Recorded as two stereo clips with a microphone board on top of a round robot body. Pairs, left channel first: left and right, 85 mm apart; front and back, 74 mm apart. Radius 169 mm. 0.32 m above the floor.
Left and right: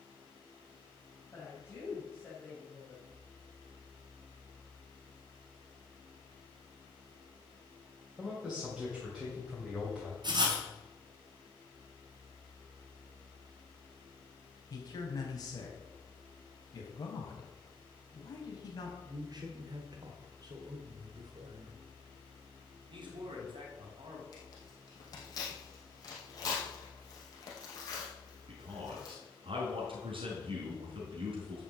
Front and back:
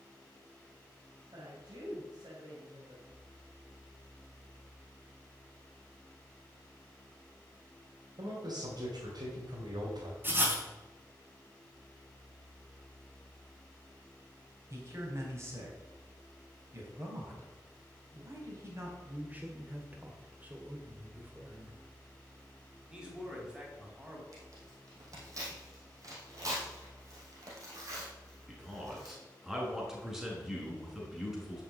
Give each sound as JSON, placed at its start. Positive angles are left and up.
{"t": 1.3, "sound": "a woman speaking", "azimuth_deg": 150, "distance_m": 3.5}
{"t": 8.2, "sound": "a man speaking", "azimuth_deg": 175, "distance_m": 3.5}
{"t": 10.2, "sound": "writing", "azimuth_deg": -115, "distance_m": 3.0}
{"t": 14.7, "sound": "a man speaking", "azimuth_deg": 130, "distance_m": 3.5}
{"t": 19.0, "sound": "a man speaking", "azimuth_deg": -115, "distance_m": 1.9}
{"t": 22.9, "sound": "a man speaking", "azimuth_deg": -100, "distance_m": 4.5}
{"t": 24.3, "sound": "tearing paper", "azimuth_deg": 135, "distance_m": 4.0}
{"t": 28.5, "sound": "a man speaking", "azimuth_deg": -95, "distance_m": 4.5}